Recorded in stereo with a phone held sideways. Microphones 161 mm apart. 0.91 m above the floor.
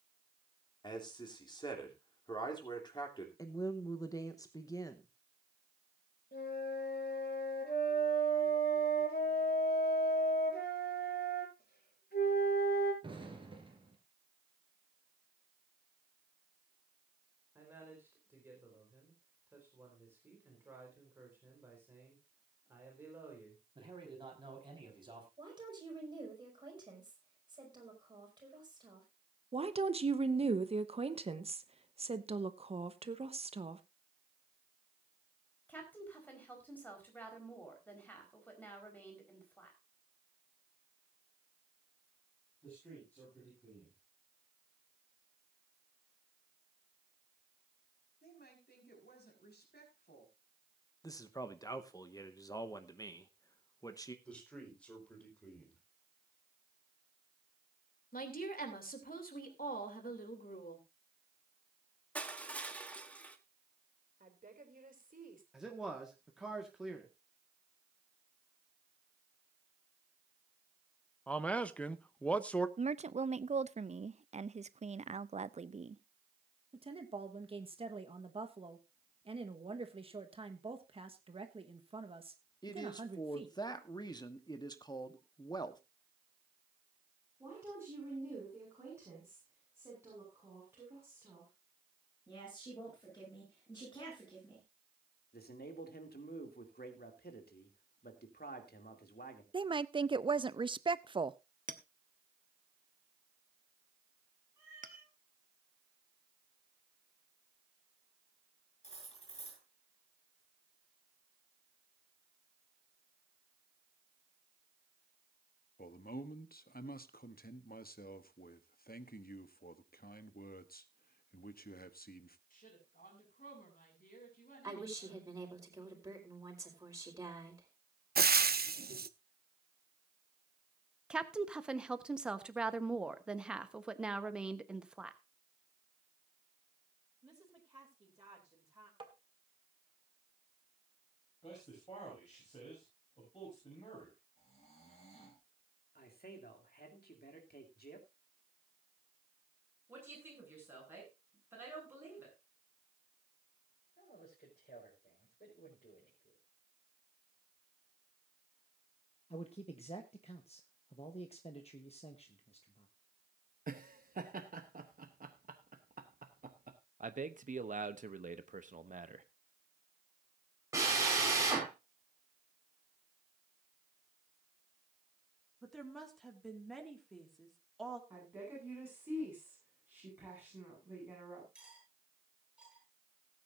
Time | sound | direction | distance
0.8 | a man speaking | 25° left (ahead or behind) | 3 m
3.4 | a woman speaking | 20° left (ahead or behind) | 0.9 m
6.3 | a flute | 80° left | 5.5 m
13.0 | an explosion | 30° right (ahead or behind) | 2.5 m
17.6 | a man speaking | 15° right (ahead or behind) | 4.5 m
23.8 | a man speaking | 30° right (ahead or behind) | 5 m
25.4 | a woman speaking | 30° right (ahead or behind) | 5.5 m
29.5 | a woman speaking | 40° right (ahead or behind) | 1.0 m
35.7 | a woman speaking | 10° left (ahead or behind) | 4.5 m
42.6 | a man speaking | 10° left (ahead or behind) | 8.5 m
48.2 | a woman speaking | 85° left | 5.5 m
51.0 | a man speaking | 20° left (ahead or behind) | 0.9 m
54.2 | a man speaking | 5° left (ahead or behind) | 4.5 m
58.1 | a woman speaking | 65° left (ahead or behind) | 3 m
62.1 | crushing | 10° left (ahead or behind) | 1.3 m
64.2 | a woman speaking | 60° right (ahead or behind) | 3 m
65.5 | a man speaking | 5° right (ahead or behind) | 1.7 m
71.3 | a man speaking | 10° left (ahead or behind) | 0.8 m
72.8 | a woman speaking | 45° right (ahead or behind) | 0.5 m
76.7 | a woman speaking | 35° right (ahead or behind) | 1.2 m
82.6 | a man speaking | 25° left (ahead or behind) | 1.2 m
87.4 | a woman speaking | 15° right (ahead or behind) | 6.5 m
92.3 | a woman speaking | 20° left (ahead or behind) | 9.5 m
95.3 | a man speaking | 75° left (ahead or behind) | 2.5 m
99.5 | a woman speaking | 30° right (ahead or behind) | 0.5 m
101.7 | a clink | 55° right (ahead or behind) | 1.1 m
104.6 | a cat meowing | 15° right (ahead or behind) | 8 m
108.8 | cutlery clinking | 45° left (ahead or behind) | 7 m
115.8 | a man speaking | 65° left (ahead or behind) | 1.0 m
122.5 | a woman speaking | 55° left (ahead or behind) | 5.5 m
124.6 | a woman speaking | 20° right (ahead or behind) | 4.5 m
128.2 | frying | 70° right (ahead or behind) | 0.6 m
131.1 | a woman speaking | 5° right (ahead or behind) | 1.1 m
137.2 | a woman speaking | 25° right (ahead or behind) | 3.5 m
139.0 | tapping | 30° right (ahead or behind) | 1.7 m
141.4 | a man speaking | 30° left (ahead or behind) | 6.5 m
144.4 | snoring | 40° left (ahead or behind) | 6 m
145.9 | a man speaking | 70° left (ahead or behind) | 2.5 m
149.9 | a woman speaking | 15° right (ahead or behind) | 9 m
154.0 | a man speaking | 65° left (ahead or behind) | 5 m
159.3 | a man speaking | 40° left (ahead or behind) | 1.0 m
163.7 | laughter | 60° right (ahead or behind) | 0.9 m
167.0 | a man speaking | 55° right (ahead or behind) | 0.8 m
170.7 | a drill | 20° right (ahead or behind) | 5 m
175.6 | a woman speaking | centre (ahead or behind) | 2 m
178.1 | a woman speaking | 10° right (ahead or behind) | 10 m
181.6 | cutlery clinking | 5° right (ahead or behind) | 8.5 m